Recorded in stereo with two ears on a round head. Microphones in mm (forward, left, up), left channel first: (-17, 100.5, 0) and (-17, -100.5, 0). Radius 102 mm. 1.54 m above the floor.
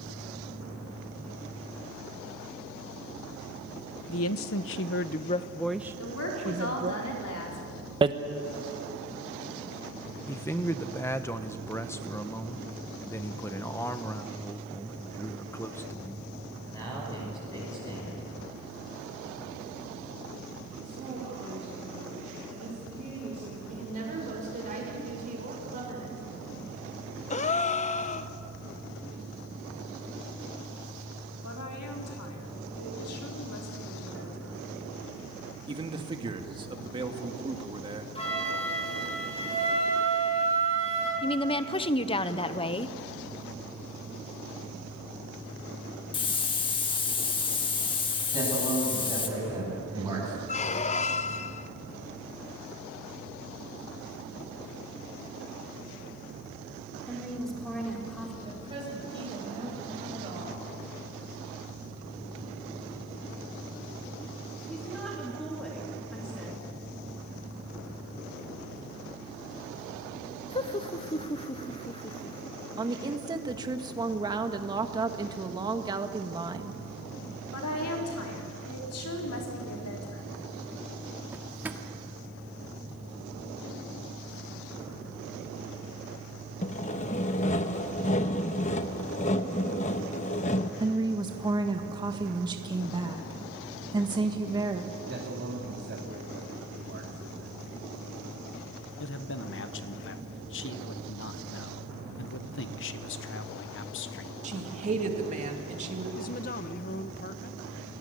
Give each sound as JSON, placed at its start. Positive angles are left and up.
{"t": 4.1, "sound": "a woman speaking", "side_deg": 75, "distance_m": 1.0}
{"t": 6.0, "sound": "a woman speaking", "side_deg": 85, "distance_m": 4.5}
{"t": 8.0, "sound": "hammering", "side_deg": -25, "distance_m": 1.2}
{"t": 10.3, "sound": "a man speaking", "side_deg": 10, "distance_m": 1.1}
{"t": 16.6, "sound": "a man speaking", "side_deg": 15, "distance_m": 6.5}
{"t": 20.8, "sound": "a woman speaking", "side_deg": -30, "distance_m": 4.5}
{"t": 23.7, "sound": "a woman speaking", "side_deg": -35, "distance_m": 7.0}
{"t": 27.3, "sound": "a gasp", "side_deg": 35, "distance_m": 0.7}
{"t": 31.4, "sound": "a woman speaking", "side_deg": 75, "distance_m": 4.0}
{"t": 35.7, "sound": "a man speaking", "side_deg": -25, "distance_m": 2.0}
{"t": 38.1, "sound": "a flute", "side_deg": 30, "distance_m": 8.5}
{"t": 41.2, "sound": "a woman speaking", "side_deg": 25, "distance_m": 0.9}
{"t": 46.1, "sound": "a hiss", "side_deg": 25, "distance_m": 1.5}
{"t": 48.3, "sound": "a man speaking", "side_deg": -15, "distance_m": 10.0}
{"t": 50.5, "sound": "a squeak", "side_deg": 30, "distance_m": 0.5}
{"t": 57.1, "sound": "a woman speaking", "side_deg": 0, "distance_m": 4.0}
{"t": 58.5, "sound": "a woman speaking", "side_deg": -25, "distance_m": 7.0}
{"t": 64.7, "sound": "a woman speaking", "side_deg": 5, "distance_m": 3.0}
{"t": 70.5, "sound": "laughter", "side_deg": 25, "distance_m": 0.8}
{"t": 72.8, "sound": "a woman speaking", "side_deg": -20, "distance_m": 1.6}
{"t": 77.5, "sound": "a woman speaking", "side_deg": 75, "distance_m": 4.5}
{"t": 81.3, "sound": "a drawer", "side_deg": -10, "distance_m": 1.6}
{"t": 86.6, "sound": "sawing", "side_deg": 35, "distance_m": 0.9}
{"t": 90.8, "sound": "a woman speaking", "side_deg": -20, "distance_m": 1.6}
{"t": 95.1, "sound": "a man speaking", "side_deg": -55, "distance_m": 3.5}
{"t": 99.0, "sound": "a man speaking", "side_deg": 65, "distance_m": 1.1}
{"t": 104.4, "sound": "a woman speaking", "side_deg": -35, "distance_m": 2.5}
{"t": 106.2, "sound": "a woman speaking", "side_deg": 40, "distance_m": 0.9}